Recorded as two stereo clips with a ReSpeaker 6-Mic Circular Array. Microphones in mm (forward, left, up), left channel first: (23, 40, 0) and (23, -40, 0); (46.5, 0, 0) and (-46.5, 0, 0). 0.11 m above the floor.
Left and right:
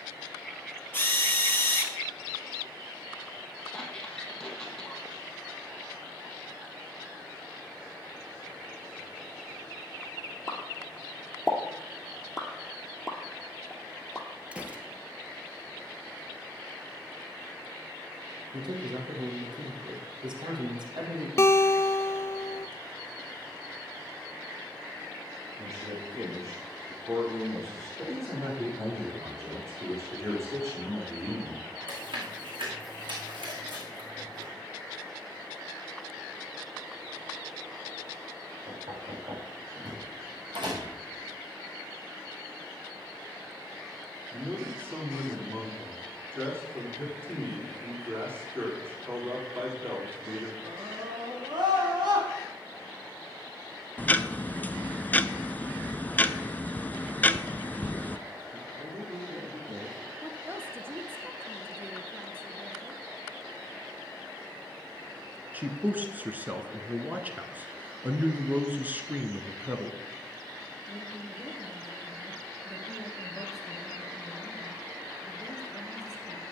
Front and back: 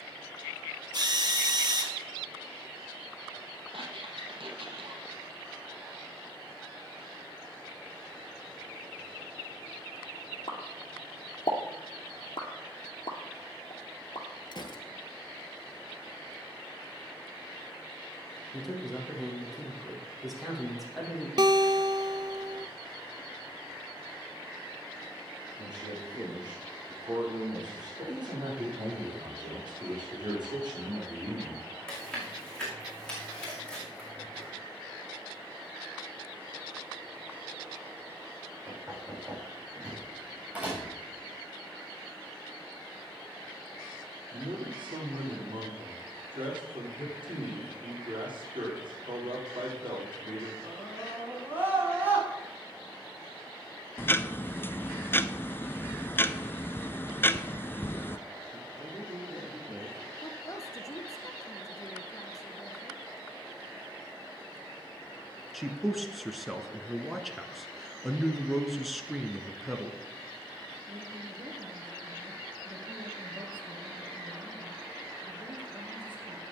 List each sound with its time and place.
0.9 s a drill: 150° left, 2 m
3.7 s a squeak: 170° left, 3 m
10.5 s a pop: straight ahead, 1.8 m
14.5 s a gunshot: 15° right, 1.4 m
18.5 s a man speaking: 90° right, 5 m
21.4 s a guitar: 145° left, 0.5 m
25.6 s a man speaking: 140° right, 6.5 m
28.0 s a man speaking: 140° right, 7 m
31.9 s chewing: 80° right, 6 m
38.7 s knocking: 105° right, 8 m
44.3 s a man speaking: 150° right, 7 m
50.6 s a scream: 110° right, 5.5 m
54.0 s ticking: 40° left, 0.6 m
58.5 s a man speaking: 115° right, 4 m
60.2 s a woman speaking: 35° right, 1.6 m
65.5 s a man speaking: 90° right, 1.2 m
70.9 s a woman speaking: straight behind, 3 m